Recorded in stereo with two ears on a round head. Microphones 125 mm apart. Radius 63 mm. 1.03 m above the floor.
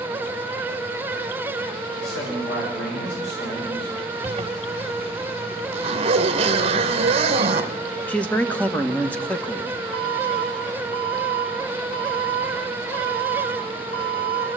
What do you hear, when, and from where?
2.0 s a man speaking: 85° left, 6 m
4.2 s a zipper: 40° right (ahead or behind), 1.1 m
8.1 s a man speaking: 10° left (ahead or behind), 1.8 m
9.9 s an alarm: 85° left, 6 m